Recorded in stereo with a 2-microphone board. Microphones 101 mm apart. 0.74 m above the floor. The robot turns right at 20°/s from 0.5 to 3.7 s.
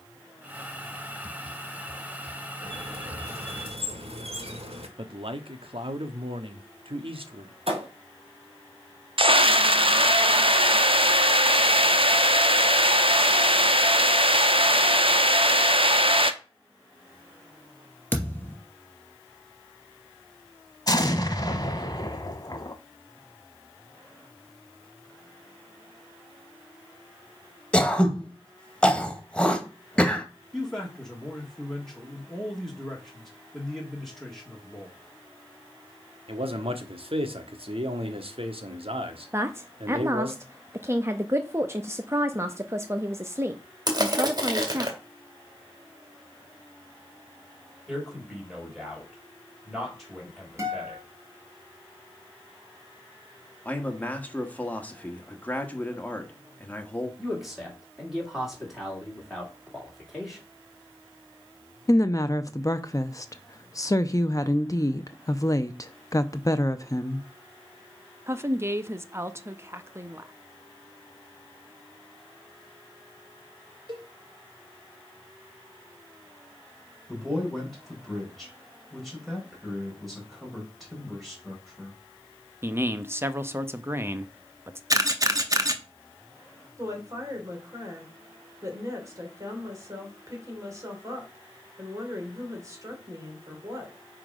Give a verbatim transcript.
But like a cloud of morning to eastward, few factors are more influential in all these directions than the administration of law. It wasn't much of his face I could see, only his face and his eyes. But, and at last, were... the king had the good fortune to surprise Master Puss while he was asleep, and trod upon his tail. There could be no doubt, not to an empathetic. I am a master of philosophy, a graduate in art, and I hold... You accept and give hospitality without qualification. In the matter of the breakfast, Sir Hugh had indeed, of late, got the better of him. Puffin gave his alto cackling laugh. The boy went to the bridge, which at that period was a covered timber structure. He named several sorts of grain, but... Well, I fired my crag, but next I found myself picking myself up and wondering who had struck me and for what.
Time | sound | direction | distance
2.6 | a squeak | 60° right (ahead or behind) | 1.6 m
5.0 | a man speaking | 65° right (ahead or behind) | 1.1 m
7.7 | a thud | 70° right (ahead or behind) | 2.5 m
9.2 | a scream | 60° right (ahead or behind) | 1.0 m
18.1 | a thud | 20° left (ahead or behind) | 2.5 m
20.9 | an explosion | 40° left (ahead or behind) | 0.9 m
27.7 | throat clearing | 10° left (ahead or behind) | 1.3 m
30.5 | a man speaking | centre (ahead or behind) | 1.5 m
36.3 | a man speaking | 65° right (ahead or behind) | 1.3 m
39.3 | a man speaking | 25° right (ahead or behind) | 0.7 m
43.9 | crushing | 40° right (ahead or behind) | 2.5 m
47.9 | a man speaking | centre (ahead or behind) | 4.5 m
50.6 | a guitar | 30° right (ahead or behind) | 4 m
53.6 | a man speaking | 15° left (ahead or behind) | 1.5 m
57.2 | a man speaking | 5° right (ahead or behind) | 2.5 m
61.9 | a woman speaking | 35° left (ahead or behind) | 0.5 m
68.3 | a woman speaking | 25° right (ahead or behind) | 0.5 m
73.9 | a cowbell | 55° right (ahead or behind) | 1.8 m
77.1 | a man speaking | centre (ahead or behind) | 3.5 m
82.6 | a man speaking | 25° right (ahead or behind) | 0.7 m
84.9 | a camera shutter | 35° right (ahead or behind) | 0.9 m
86.8 | a woman speaking | 35° right (ahead or behind) | 2.5 m